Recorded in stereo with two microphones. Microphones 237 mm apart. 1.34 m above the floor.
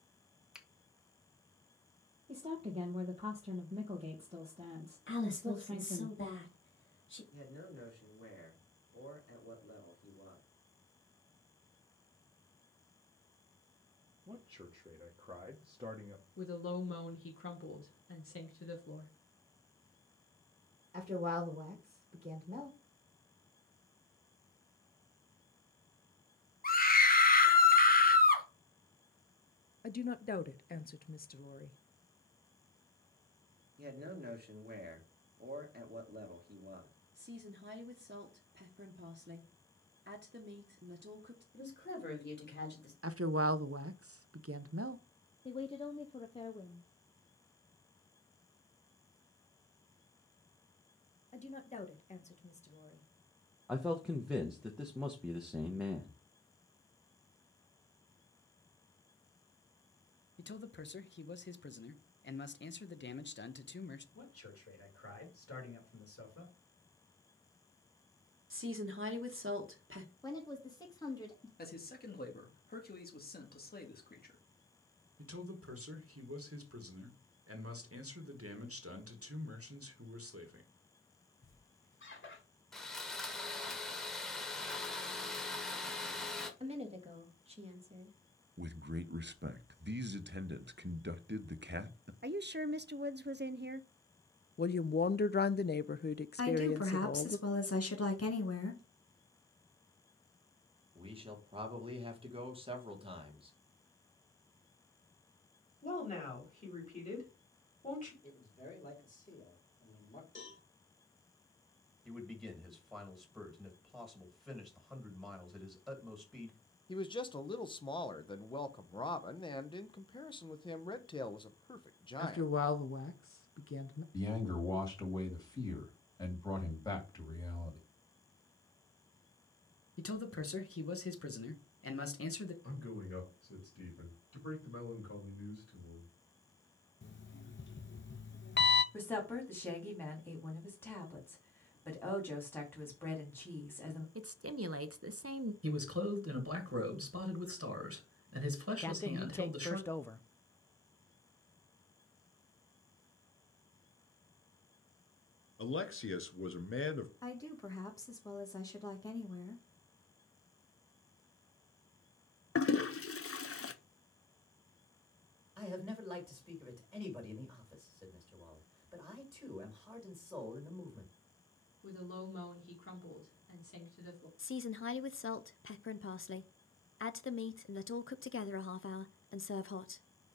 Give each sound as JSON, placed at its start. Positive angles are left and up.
{"t": 0.5, "sound": "a finger snap", "side_deg": -5, "distance_m": 1.2}
{"t": 2.3, "sound": "a woman speaking", "side_deg": -25, "distance_m": 1.5}
{"t": 5.1, "sound": "a woman speaking", "side_deg": 50, "distance_m": 2.5}
{"t": 7.3, "sound": "a man speaking", "side_deg": 85, "distance_m": 3.0}
{"t": 14.3, "sound": "a man speaking", "side_deg": -20, "distance_m": 1.0}
{"t": 16.4, "sound": "a woman speaking", "side_deg": 65, "distance_m": 1.2}
{"t": 20.9, "sound": "a woman speaking", "side_deg": -30, "distance_m": 1.3}
{"t": 26.6, "sound": "a scream", "side_deg": 40, "distance_m": 1.3}
{"t": 29.8, "sound": "a woman speaking", "side_deg": 40, "distance_m": 0.6}
{"t": 33.8, "sound": "a man speaking", "side_deg": -40, "distance_m": 1.8}
{"t": 37.1, "sound": "a woman speaking", "side_deg": -45, "distance_m": 1.0}
{"t": 41.5, "sound": "a woman speaking", "side_deg": 45, "distance_m": 3.0}
{"t": 43.0, "sound": "a woman speaking", "side_deg": -75, "distance_m": 0.5}
{"t": 45.5, "sound": "a woman speaking", "side_deg": 25, "distance_m": 0.7}
{"t": 51.3, "sound": "a woman speaking", "side_deg": 30, "distance_m": 1.3}
{"t": 53.7, "sound": "a man speaking", "side_deg": -5, "distance_m": 0.8}
{"t": 60.4, "sound": "a man speaking", "side_deg": 50, "distance_m": 0.8}
{"t": 64.2, "sound": "a man speaking", "side_deg": 75, "distance_m": 2.5}
{"t": 68.5, "sound": "a woman speaking", "side_deg": -60, "distance_m": 1.5}
{"t": 70.2, "sound": "a woman speaking", "side_deg": 15, "distance_m": 2.0}
{"t": 71.6, "sound": "a man speaking", "side_deg": 40, "distance_m": 1.8}
{"t": 75.2, "sound": "a man speaking", "side_deg": -75, "distance_m": 1.4}
{"t": 81.4, "sound": "a squeak", "side_deg": 55, "distance_m": 1.5}
{"t": 82.7, "sound": "sawing", "side_deg": 0, "distance_m": 1.4}
{"t": 86.6, "sound": "a woman speaking", "side_deg": -25, "distance_m": 1.6}
{"t": 88.6, "sound": "a man speaking", "side_deg": -50, "distance_m": 0.7}
{"t": 92.2, "sound": "a woman speaking", "side_deg": -45, "distance_m": 0.5}
{"t": 94.6, "sound": "a woman speaking", "side_deg": 45, "distance_m": 0.5}
{"t": 96.4, "sound": "a woman speaking", "side_deg": 80, "distance_m": 1.4}
{"t": 101.0, "sound": "a man speaking", "side_deg": -25, "distance_m": 1.7}
{"t": 105.8, "sound": "a woman speaking", "side_deg": 35, "distance_m": 3.5}
{"t": 108.2, "sound": "a man speaking", "side_deg": 35, "distance_m": 3.5}
{"t": 110.3, "sound": "a cowbell", "side_deg": 50, "distance_m": 3.0}
{"t": 112.0, "sound": "a man speaking", "side_deg": 0, "distance_m": 2.0}
{"t": 116.9, "sound": "a man speaking", "side_deg": 20, "distance_m": 0.8}
{"t": 122.2, "sound": "a woman speaking", "side_deg": 65, "distance_m": 0.8}
{"t": 124.1, "sound": "a man speaking", "side_deg": 15, "distance_m": 1.9}
{"t": 130.0, "sound": "a man speaking", "side_deg": 70, "distance_m": 1.3}
{"t": 132.6, "sound": "a man speaking", "side_deg": 80, "distance_m": 3.0}
{"t": 137.0, "sound": "an alarm clock", "side_deg": 50, "distance_m": 0.8}
{"t": 138.9, "sound": "a woman speaking", "side_deg": 10, "distance_m": 2.5}
{"t": 144.2, "sound": "a woman speaking", "side_deg": -75, "distance_m": 0.6}
{"t": 145.6, "sound": "a man speaking", "side_deg": -70, "distance_m": 1.6}
{"t": 148.8, "sound": "a man speaking", "side_deg": 10, "distance_m": 0.5}
{"t": 155.6, "sound": "a man speaking", "side_deg": 60, "distance_m": 1.0}
{"t": 157.2, "sound": "a woman speaking", "side_deg": 15, "distance_m": 1.2}
{"t": 162.6, "sound": "a toilet flushing", "side_deg": 70, "distance_m": 0.6}
{"t": 165.6, "sound": "a man speaking", "side_deg": 0, "distance_m": 2.0}
{"t": 171.8, "sound": "a woman speaking", "side_deg": 65, "distance_m": 2.0}
{"t": 174.4, "sound": "a woman speaking", "side_deg": 60, "distance_m": 0.6}